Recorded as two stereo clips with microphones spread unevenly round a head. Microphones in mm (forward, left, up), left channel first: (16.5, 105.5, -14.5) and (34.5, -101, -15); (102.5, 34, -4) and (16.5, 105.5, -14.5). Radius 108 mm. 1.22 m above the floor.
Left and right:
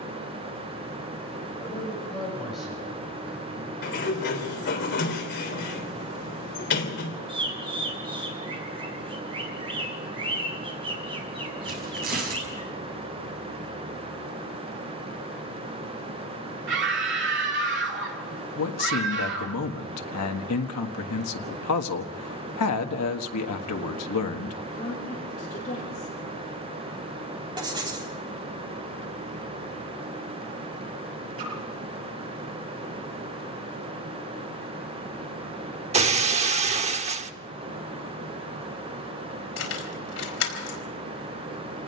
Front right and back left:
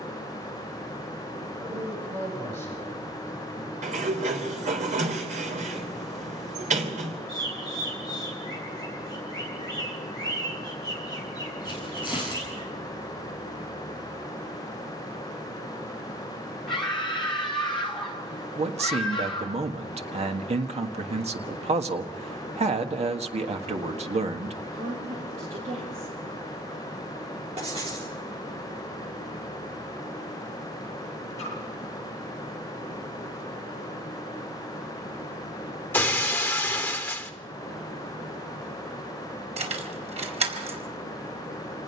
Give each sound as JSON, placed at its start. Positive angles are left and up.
{"t": 1.6, "sound": "a man speaking", "azimuth_deg": 180, "distance_m": 9.0}
{"t": 3.8, "sound": "a sliding door", "azimuth_deg": 140, "distance_m": 3.5}
{"t": 7.3, "sound": "a bird", "azimuth_deg": -150, "distance_m": 4.5}
{"t": 11.6, "sound": "tearing paper", "azimuth_deg": -135, "distance_m": 5.5}
{"t": 16.7, "sound": "a scream", "azimuth_deg": -125, "distance_m": 3.0}
{"t": 18.6, "sound": "a man speaking", "azimuth_deg": 115, "distance_m": 1.6}
{"t": 24.7, "sound": "a woman speaking", "azimuth_deg": 155, "distance_m": 4.0}
{"t": 27.6, "sound": "writing", "azimuth_deg": -155, "distance_m": 3.0}
{"t": 31.4, "sound": "a splash", "azimuth_deg": -115, "distance_m": 9.0}
{"t": 35.9, "sound": "breaking glass", "azimuth_deg": -85, "distance_m": 0.9}
{"t": 39.6, "sound": "keys jangling", "azimuth_deg": 120, "distance_m": 4.5}